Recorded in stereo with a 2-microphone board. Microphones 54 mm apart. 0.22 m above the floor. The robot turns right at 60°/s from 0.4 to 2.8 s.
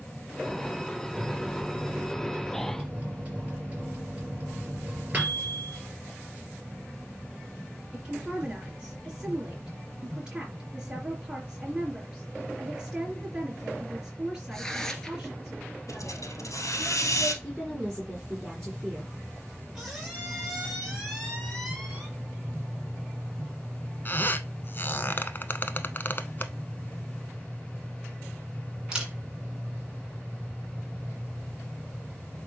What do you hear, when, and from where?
1.1 s a microwave: 130° right, 3.5 m; by 5.8 s 30° right, 3.5 m
7.9 s a woman speaking: 15° right (ahead or behind), 3.5 m
14.5 s tearing paper: 10° left (ahead or behind), 1.4 m
15.9 s a hiss: 75° left (ahead or behind), 1.7 m
17.4 s a woman speaking: centre (ahead or behind), 2.5 m
19.8 s a squeak: 10° right (ahead or behind), 4.5 m
24.1 s a squeak: 40° left (ahead or behind), 0.7 m
28.9 s a camera shutter: 15° right (ahead or behind), 1.8 m